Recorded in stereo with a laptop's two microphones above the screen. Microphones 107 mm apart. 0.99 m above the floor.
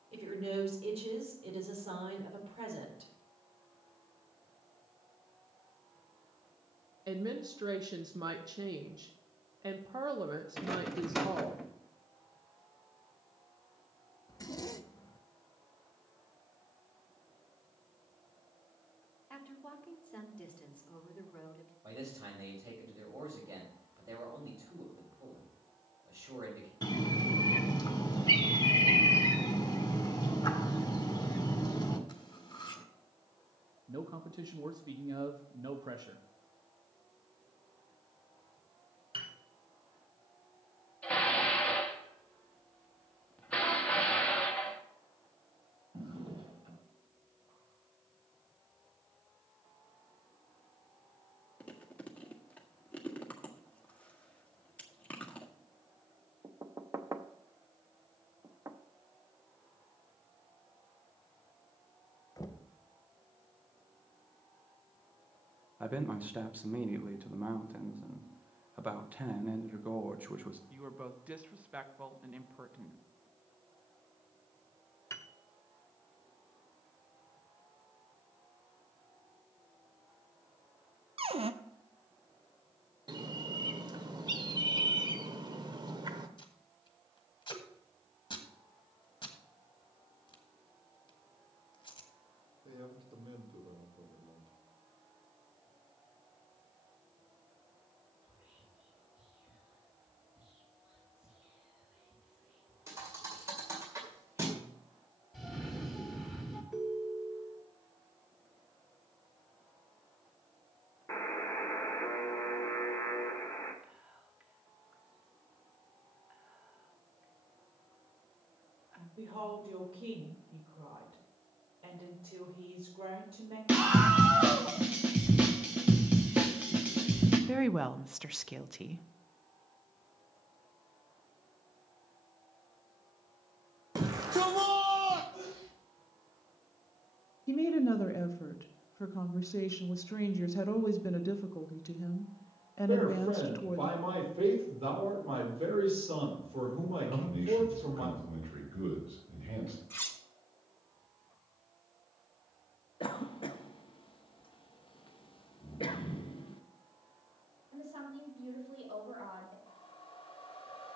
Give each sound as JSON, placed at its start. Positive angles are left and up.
{"t": 0.1, "sound": "a woman speaking", "side_deg": -70, "distance_m": 3.5}
{"t": 7.1, "sound": "a woman speaking", "side_deg": -40, "distance_m": 0.6}
{"t": 10.6, "sound": "a rattle", "side_deg": 0, "distance_m": 1.3}
{"t": 14.3, "sound": "a zipper", "side_deg": 35, "distance_m": 0.5}
{"t": 19.3, "sound": "a woman speaking", "side_deg": 15, "distance_m": 2.5}
{"t": 21.8, "sound": "a man speaking", "side_deg": -40, "distance_m": 3.5}
{"t": 26.8, "sound": "a bird", "side_deg": 35, "distance_m": 1.9}
{"t": 32.1, "sound": "cutlery clinking", "side_deg": 45, "distance_m": 1.6}
{"t": 33.9, "sound": "a man speaking", "side_deg": -40, "distance_m": 0.8}
{"t": 39.1, "sound": "a piano", "side_deg": -60, "distance_m": 1.7}
{"t": 41.0, "sound": "dishes clattering", "side_deg": 15, "distance_m": 1.1}
{"t": 45.9, "sound": "a drawer", "side_deg": -50, "distance_m": 3.5}
{"t": 51.6, "sound": "chewing", "side_deg": 15, "distance_m": 1.6}
{"t": 56.4, "sound": "knocking", "side_deg": -30, "distance_m": 0.8}
{"t": 62.4, "sound": "knocking", "side_deg": 30, "distance_m": 0.6}
{"t": 65.8, "sound": "a man speaking", "side_deg": -15, "distance_m": 0.8}
{"t": 70.7, "sound": "a woman speaking", "side_deg": -15, "distance_m": 0.6}
{"t": 75.1, "sound": "a piano", "side_deg": 25, "distance_m": 0.6}
{"t": 81.2, "sound": "a cupboard door", "side_deg": -65, "distance_m": 0.5}
{"t": 83.1, "sound": "a bird", "side_deg": -40, "distance_m": 0.8}
{"t": 86.4, "sound": "tape being pulled", "side_deg": 45, "distance_m": 1.4}
{"t": 92.7, "sound": "a man speaking", "side_deg": -50, "distance_m": 1.9}
{"t": 98.2, "sound": "whispering", "side_deg": -10, "distance_m": 2.0}
{"t": 102.9, "sound": "a thud", "side_deg": -25, "distance_m": 2.0}
{"t": 105.3, "sound": "a cough", "side_deg": -5, "distance_m": 3.0}
{"t": 106.7, "sound": "a ringtone", "side_deg": -5, "distance_m": 1.8}
{"t": 111.1, "sound": "a buzzer", "side_deg": 25, "distance_m": 1.5}
{"t": 113.8, "sound": "whispering", "side_deg": -10, "distance_m": 2.5}
{"t": 119.2, "sound": "a woman speaking", "side_deg": -60, "distance_m": 3.0}
{"t": 123.7, "sound": "a scream", "side_deg": -15, "distance_m": 0.8}
{"t": 127.5, "sound": "a woman speaking", "side_deg": -5, "distance_m": 0.6}
{"t": 133.9, "sound": "a shout", "side_deg": -40, "distance_m": 0.8}
{"t": 135.3, "sound": "a sneeze", "side_deg": -80, "distance_m": 6.0}
{"t": 137.5, "sound": "a woman speaking", "side_deg": 30, "distance_m": 1.0}
{"t": 142.9, "sound": "a man speaking", "side_deg": -70, "distance_m": 4.0}
{"t": 147.1, "sound": "a man speaking", "side_deg": -80, "distance_m": 3.5}
{"t": 149.9, "sound": "cutlery clinking", "side_deg": 20, "distance_m": 0.8}
{"t": 153.0, "sound": "a cough", "side_deg": 55, "distance_m": 0.8}
{"t": 157.7, "sound": "a woman speaking", "side_deg": -80, "distance_m": 5.5}
{"t": 159.7, "sound": "a whoosh", "side_deg": 55, "distance_m": 1.1}